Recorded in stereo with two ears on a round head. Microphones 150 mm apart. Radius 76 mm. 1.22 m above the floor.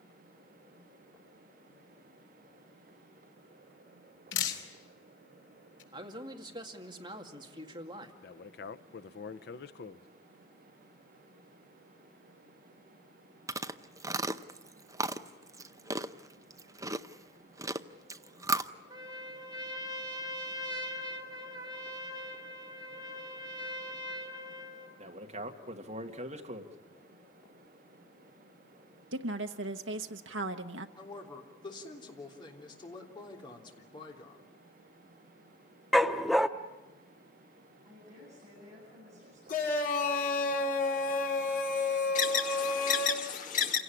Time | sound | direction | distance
4.3 | dripping | 85° left | 3 m
5.9 | a man speaking | 30° right (ahead or behind) | 2 m
8.2 | a man speaking | 65° left (ahead or behind) | 0.8 m
13.5 | chewing | 20° right (ahead or behind) | 0.7 m
18.9 | a trumpet | 25° right (ahead or behind) | 2.5 m
25.0 | a man speaking | 40° right (ahead or behind) | 2.0 m
29.1 | a woman speaking | 85° right | 0.9 m
31.0 | a woman speaking | 30° left (ahead or behind) | 3.5 m
35.9 | a dog barking | centre (ahead or behind) | 0.7 m
37.8 | a woman speaking | 20° right (ahead or behind) | 10 m
39.5 | a shout | 55° left (ahead or behind) | 5 m
42.1 | an alarm | 50° left (ahead or behind) | 1.9 m